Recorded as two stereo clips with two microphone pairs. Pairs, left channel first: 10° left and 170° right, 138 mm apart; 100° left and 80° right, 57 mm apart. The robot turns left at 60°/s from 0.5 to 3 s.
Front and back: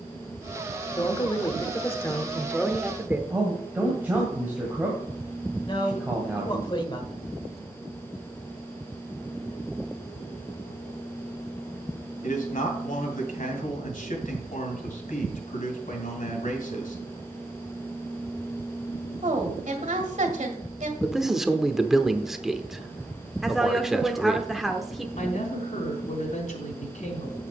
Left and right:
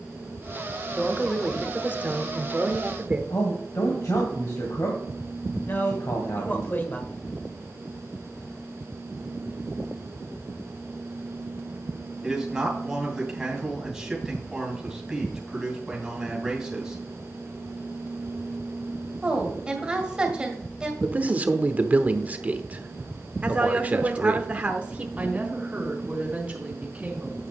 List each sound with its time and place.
1.0 s a man speaking: 15° left, 1.0 m; by 3.2 s 105° right, 1.0 m
3.3 s a man speaking: 115° left, 1.9 m
5.7 s a man speaking: 55° left, 1.6 m
12.2 s a man speaking: straight ahead, 3 m
19.2 s a woman speaking: 150° right, 1.8 m
21.0 s a man speaking: 85° right, 0.8 m
23.4 s a woman speaking: 85° right, 0.7 m
25.2 s a woman speaking: 10° right, 3 m